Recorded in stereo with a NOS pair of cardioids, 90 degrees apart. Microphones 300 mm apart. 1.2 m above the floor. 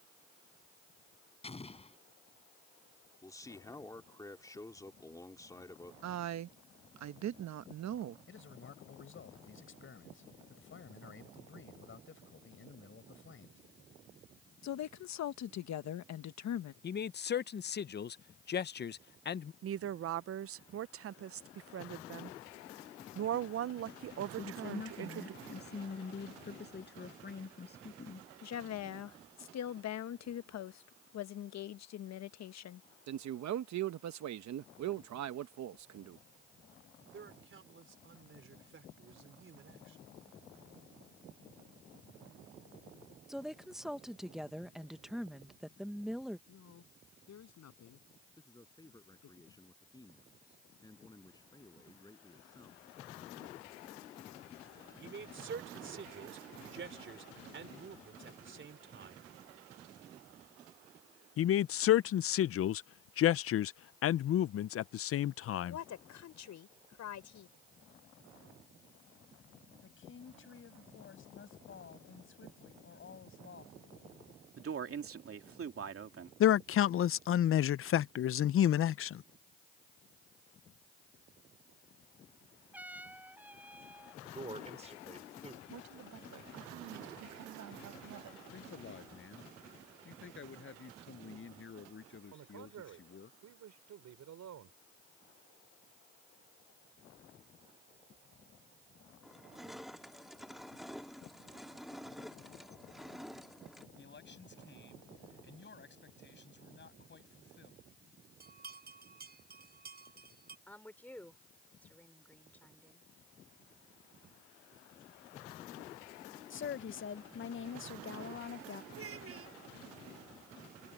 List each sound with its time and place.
1.4 s an explosion: 20° left
3.2 s a man speaking: 10° left
6.0 s a woman speaking: 60° right
8.3 s a man speaking: 45° left
14.6 s a woman speaking: 65° left
16.8 s a man speaking: 35° left
19.6 s a woman speaking: 50° right
24.3 s a woman speaking: 35° left
28.4 s a woman speaking: 60° left
33.1 s a man speaking: 65° right
37.1 s a man speaking: 40° right
43.3 s a woman speaking: straight ahead
46.5 s a man speaking: 60° left
48.4 s a man speaking: 10° left
55.0 s a man speaking: 40° right
61.4 s a man speaking: 50° left
65.7 s a woman speaking: 65° left
69.8 s a woman speaking: 40° left
74.6 s a man speaking: 50° right
76.4 s a man speaking: 45° left
82.7 s a trumpet: 5° right
84.2 s a man speaking: 20° right
85.7 s a woman speaking: 65° right
88.5 s a man speaking: 40° left
92.3 s a man speaking: 65° right
99.2 s crushing: straight ahead
104.0 s a man speaking: 35° left
108.4 s a bell: 30° right
110.7 s a woman speaking: 5° left
116.5 s a woman speaking: 40° left
118.9 s a child speaking: 50° right